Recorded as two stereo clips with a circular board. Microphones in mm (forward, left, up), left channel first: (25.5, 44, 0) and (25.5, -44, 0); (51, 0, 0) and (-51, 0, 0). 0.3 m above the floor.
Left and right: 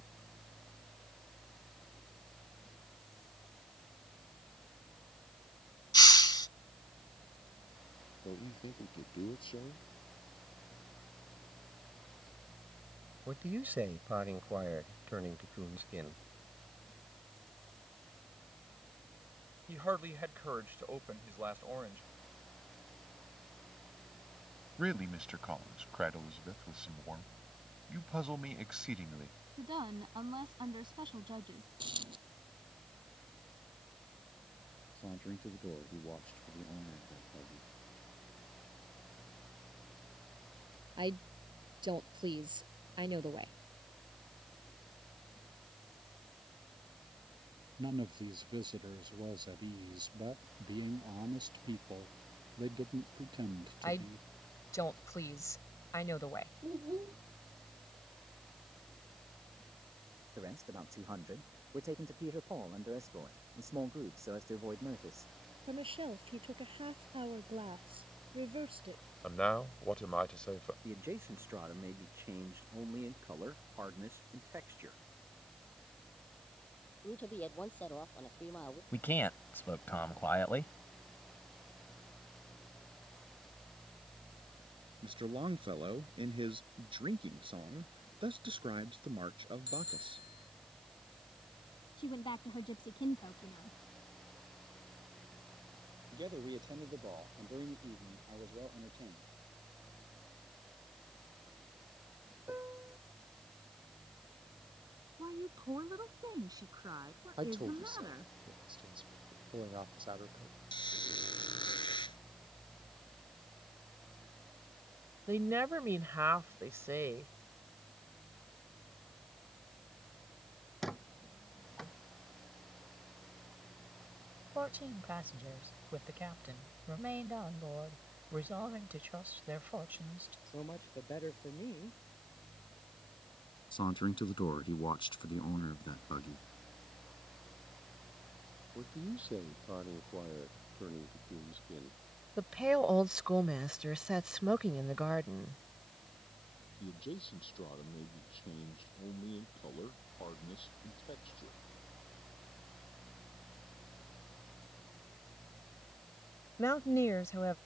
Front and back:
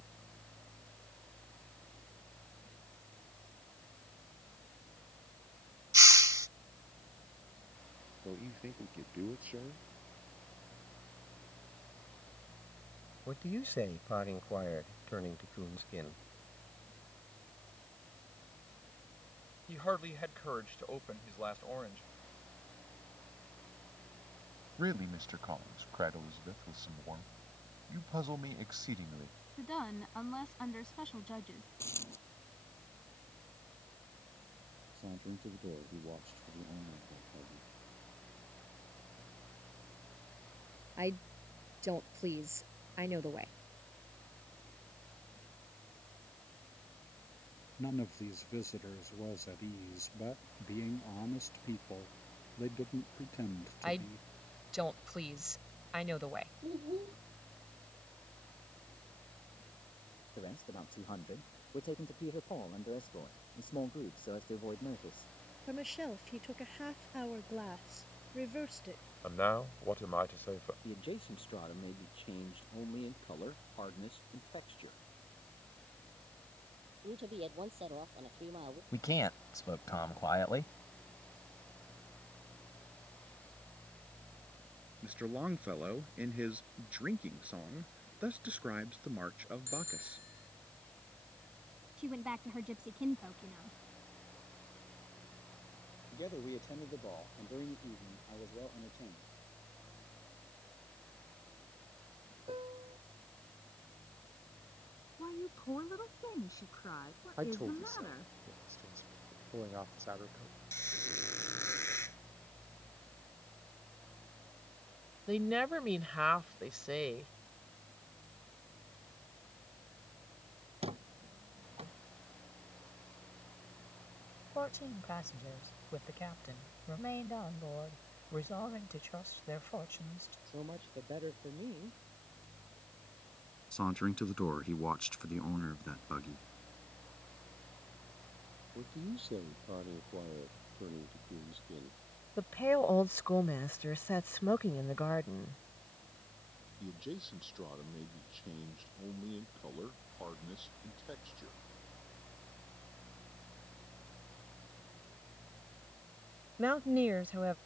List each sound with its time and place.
5.9 s a hiss: 125° left
8.2 s a man speaking: 105° left
13.3 s a man speaking: 45° right
19.7 s a man speaking: 60° right
24.8 s a man speaking: 170° right
29.6 s a woman speaking: 80° right
31.8 s a dropped coin: 65° right
35.0 s a man speaking: 165° left
41.0 s a woman speaking: 120° right
47.8 s a man speaking: 60° right
53.8 s a woman speaking: 95° left
56.6 s a child speaking: 145° right
60.4 s a man speaking: 35° right
65.7 s a woman speaking: 90° right
69.2 s a man speaking: 25° left
70.8 s a man speaking: 30° right
77.0 s a woman speaking: 160° left
78.9 s a man speaking: 30° left
85.0 s a man speaking: 105° right
89.7 s a bicycle bell: 120° right
92.0 s a woman speaking: 100° left
96.1 s a man speaking: 55° right
102.5 s a piano: 155° right
105.2 s a woman speaking: 50° right
107.4 s a man speaking: 115° right
110.7 s a squeak: 65° left
115.3 s a woman speaking: 100° right
120.8 s a squeak: 175° left
124.5 s a woman speaking: 40° right
130.5 s a man speaking: 140° left
133.7 s a man speaking: 80° left
138.8 s a man speaking: 165° right
142.4 s a woman speaking: 20° right
146.8 s a man speaking: 95° left
156.6 s a woman speaking: 120° left